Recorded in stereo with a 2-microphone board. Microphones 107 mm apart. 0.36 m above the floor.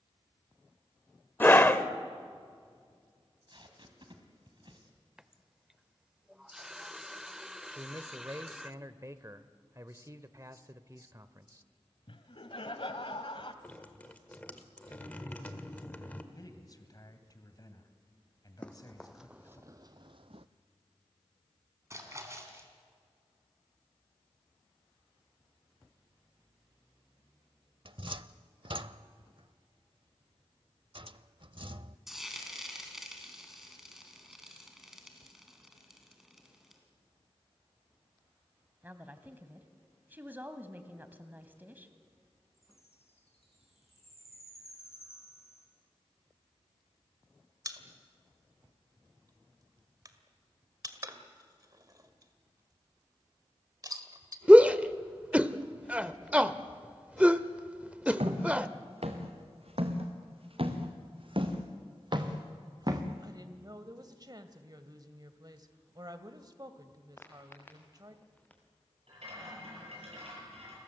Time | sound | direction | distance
1.4 | a scream | 20° left (ahead or behind) | 1.1 m
3.2 | tape being pulled | 50° right (ahead or behind) | 3 m
5.2 | a running tap | 5° right (ahead or behind) | 0.6 m
7.7 | a man speaking | 30° right (ahead or behind) | 1.0 m
12.1 | laughter | 60° left (ahead or behind) | 1.8 m
13.6 | dripping | 15° left (ahead or behind) | 1.5 m
16.3 | a man speaking | 40° left (ahead or behind) | 2.5 m
18.6 | running footsteps | 10° left (ahead or behind) | 1.2 m
21.9 | a splash | 30° right (ahead or behind) | 3 m
27.9 | a cupboard door | 55° right (ahead or behind) | 0.6 m
32.1 | frying | 5° right (ahead or behind) | 3.5 m
38.8 | a woman speaking | 20° right (ahead or behind) | 2.0 m
42.5 | a chime | 80° left | 6 m
47.6 | a pop | 35° right (ahead or behind) | 1.7 m
54.5 | a shout | 10° right (ahead or behind) | 0.8 m
58.2 | footsteps | 85° right | 3.5 m
63.2 | a woman speaking | 40° right (ahead or behind) | 1.5 m
67.2 | footsteps | 25° left (ahead or behind) | 3.5 m
69.1 | a rattle | 75° right (ahead or behind) | 8.5 m